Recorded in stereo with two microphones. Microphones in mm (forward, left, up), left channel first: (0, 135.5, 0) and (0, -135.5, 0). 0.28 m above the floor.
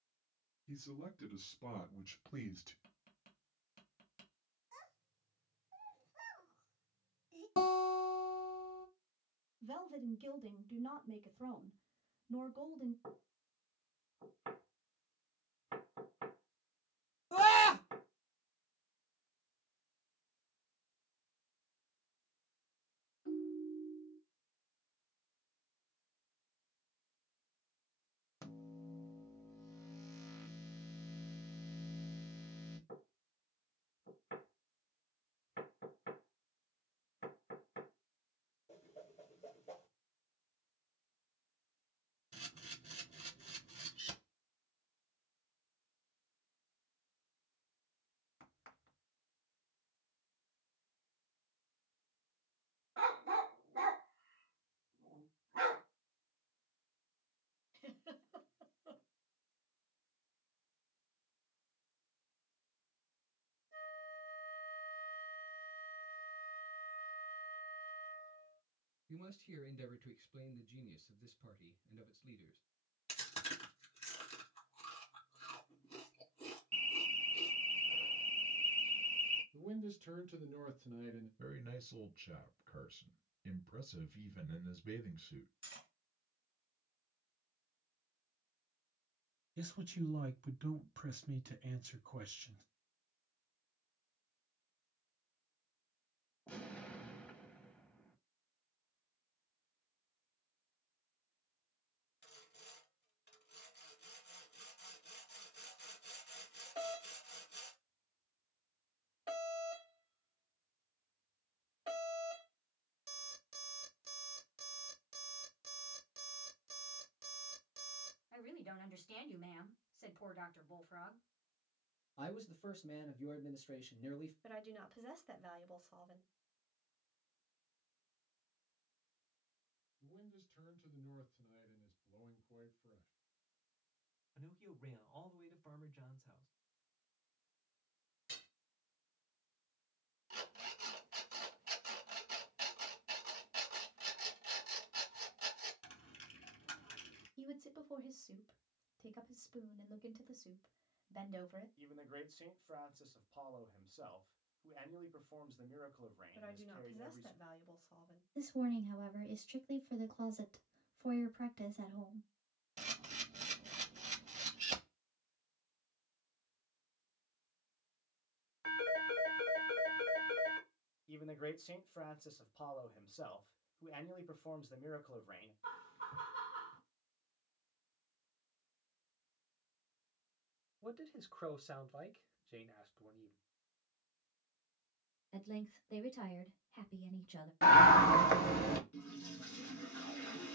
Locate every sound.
0.7 s a man speaking: 50° left (ahead or behind), 1.7 m; by 2.7 s 15° right (ahead or behind), 1.1 m
2.8 s tapping: 35° left (ahead or behind), 1.6 m
4.7 s a child speaking: 40° right (ahead or behind), 1.4 m
7.6 s a guitar: 70° left (ahead or behind), 1.0 m
9.6 s a woman speaking: 25° right (ahead or behind), 1.4 m
13.0 s knocking: 25° right (ahead or behind), 1.7 m
17.3 s a scream: 20° left (ahead or behind), 1.0 m
23.2 s a ringtone: 50° left (ahead or behind), 1.4 m
28.4 s a microwave: 10° left (ahead or behind), 1.0 m
32.9 s knocking: 40° left (ahead or behind), 2 m
38.7 s a whoosh: 25° left (ahead or behind), 0.8 m
42.3 s a camera shutter: 25° right (ahead or behind), 1.5 m
48.4 s a crack: 45° left (ahead or behind), 1.8 m
53.0 s a dog barking: 45° right (ahead or behind), 0.9 m
57.7 s a giggle: 10° right (ahead or behind), 1.5 m
63.7 s a flute: 45° right (ahead or behind), 0.6 m
69.1 s a man speaking: 30° right (ahead or behind), 1.3 m
73.1 s chewing: 20° left (ahead or behind), 1.4 m
76.7 s an alarm: 20° right (ahead or behind), 1.0 m
79.5 s a man speaking: 25° right (ahead or behind), 1.3 m
81.4 s a man speaking: 30° right (ahead or behind), 1.4 m
85.6 s cutlery clinking: 40° left (ahead or behind), 2.0 m
89.6 s a man speaking: 40° right (ahead or behind), 1.3 m
96.5 s an explosion: 5° left (ahead or behind), 0.8 m
102.2 s sawing: 35° left (ahead or behind), 0.7 m
106.8 s a doorbell: 20° right (ahead or behind), 1.5 m
113.1 s an alarm clock: 20° right (ahead or behind), 0.8 m
118.3 s a woman speaking: 35° left (ahead or behind), 1.7 m
122.2 s a man speaking: 25° left (ahead or behind), 1.1 m
124.4 s a woman speaking: centre (ahead or behind), 0.9 m
130.0 s a man speaking: 40° left (ahead or behind), 2 m
134.3 s a man speaking: 5° left (ahead or behind), 1.8 m
138.3 s hammering: 40° left (ahead or behind), 2 m
140.3 s an alarm clock: 30° right (ahead or behind), 1.2 m
145.8 s a dropped coin: 60° left (ahead or behind), 1.3 m
147.4 s a woman speaking: 15° right (ahead or behind), 1.1 m
151.8 s a man speaking: 20° right (ahead or behind), 1.0 m
156.3 s a woman speaking: 15° left (ahead or behind), 1.3 m
158.3 s a woman speaking: 35° right (ahead or behind), 1.4 m
162.8 s a camera shutter: 25° right (ahead or behind), 0.6 m
168.6 s a phone ringing: 55° left (ahead or behind), 1.4 m
171.1 s a man speaking: 15° left (ahead or behind), 1.0 m
175.6 s laughter: 40° left (ahead or behind), 2.5 m
180.8 s a man speaking: centre (ahead or behind), 1.0 m
185.3 s a woman speaking: 25° left (ahead or behind), 1.1 m
187.6 s a scream: 30° left (ahead or behind), 1.1 m
188.9 s a toilet flushing: 80° left, 1.0 m